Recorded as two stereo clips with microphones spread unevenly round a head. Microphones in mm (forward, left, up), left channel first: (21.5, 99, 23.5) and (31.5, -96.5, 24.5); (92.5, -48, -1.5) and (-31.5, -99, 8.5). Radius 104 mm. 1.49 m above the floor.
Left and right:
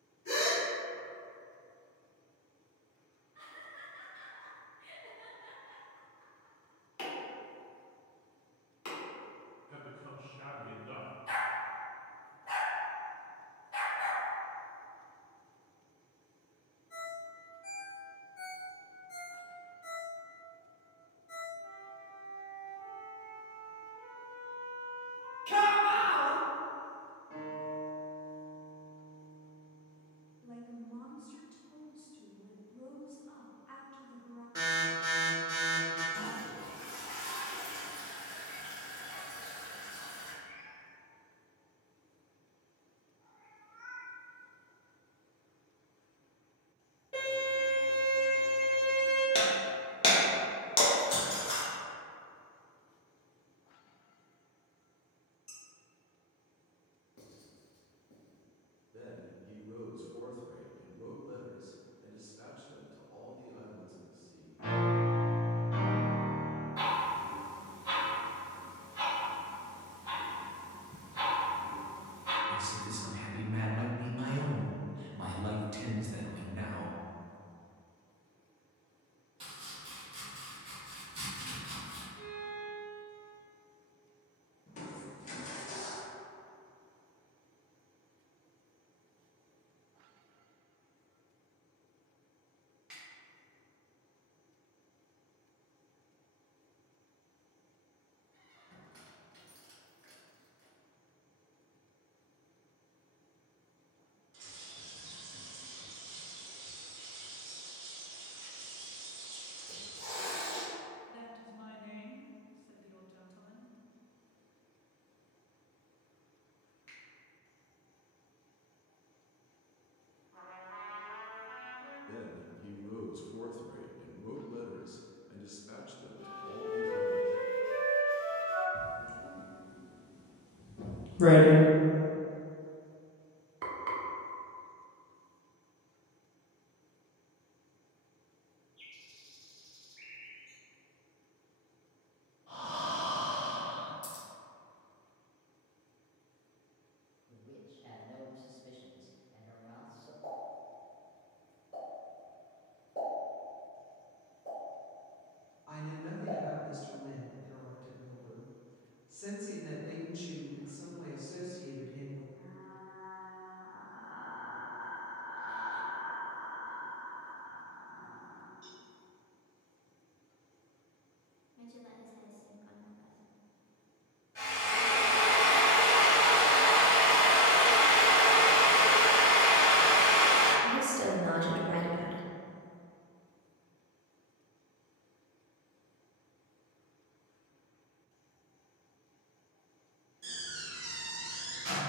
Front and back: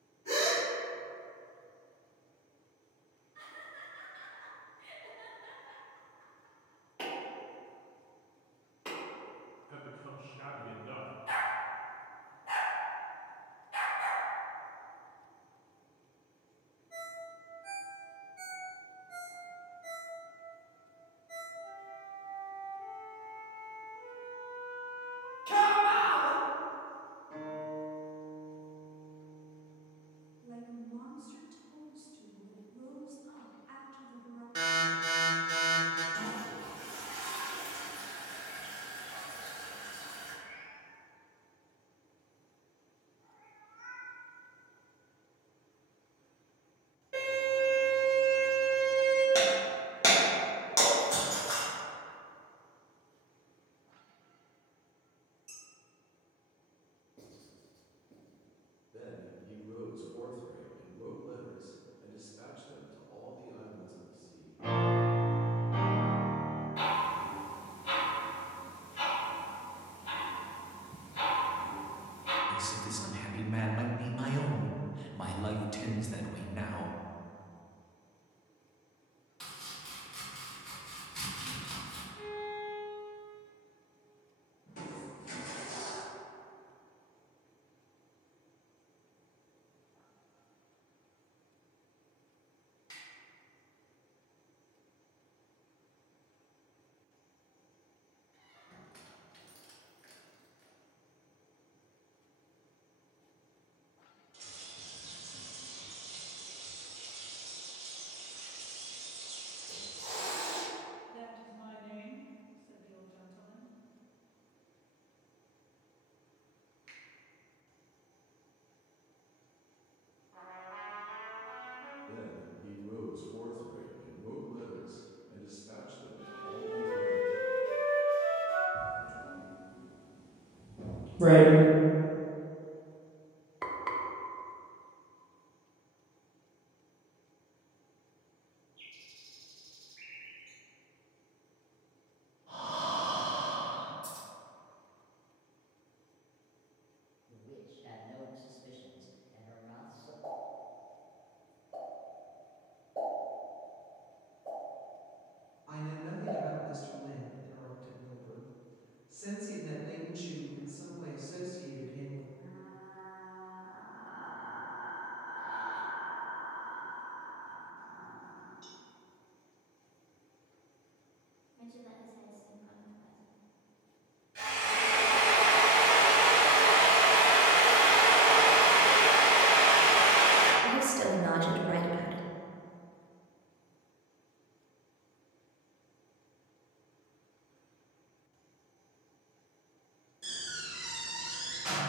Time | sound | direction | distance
0.2 | a gasp | 80° left | 1.4 m
3.4 | laughter | 165° right | 0.6 m
7.0 | chopping | 105° left | 1.2 m
9.7 | a man speaking | 140° right | 0.5 m
11.3 | a dog barking | 35° left | 1.0 m
16.9 | a ringtone | 105° left | 0.8 m
21.6 | a flute | 145° left | 1.1 m
25.5 | a shout | 35° right | 1.2 m
27.3 | a guitar | 125° left | 1.6 m
30.4 | a woman speaking | 175° left | 0.6 m
34.5 | an alarm | 150° right | 0.8 m
36.1 | a toilet flushing | 65° left | 1.5 m
40.4 | a cat meowing | 20° left | 0.8 m
47.1 | a violin | 160° left | 1.2 m
49.4 | breaking glass | 75° left | 0.5 m
55.5 | dishes clattering | 145° left | 1.8 m
57.2 | writing | 100° left | 0.8 m
58.9 | a man speaking | 100° right | 0.6 m
64.6 | a piano | 120° left | 0.9 m
66.8 | ticking | 15° right | 1.2 m
72.5 | a man speaking | 70° right | 0.6 m
79.4 | chopping | 70° right | 0.8 m
82.1 | a violin | 115° left | 1.8 m
84.7 | crushing | 40° left | 0.7 m
92.9 | a snare drum | 5° right | 0.8 m
98.3 | a squeak | 80° right | 1.6 m
104.3 | a bird | 115° right | 0.6 m
109.7 | a hiss | 60° left | 1.2 m
111.1 | a woman speaking | 90° left | 0.7 m
116.9 | a finger snap | 175° left | 0.8 m
120.3 | a trumpet | 95° right | 1.0 m
122.1 | a man speaking | 125° left | 0.5 m
126.2 | a flute | 110° left | 0.9 m
128.8 | writing | 130° left | 0.5 m
133.6 | frying | 70° right | 0.6 m
138.8 | a bird | 175° right | 0.6 m
142.5 | breathing | 150° left | 1.3 m
144.0 | scissors | 110° left | 0.7 m
147.3 | a man speaking | 170° left | 1.1 m
150.2 | a pop | 145° left | 1.8 m
155.7 | a woman speaking | 115° left | 1.3 m
162.4 | frying | 95° left | 0.7 m
168.6 | a cowbell | 70° right | 1.3 m
171.6 | a woman speaking | 75° left | 0.9 m
174.3 | a drill | 170° left | 1.3 m
180.6 | a woman speaking | 140° right | 0.5 m
190.2 | a door slam | 75° right | 0.9 m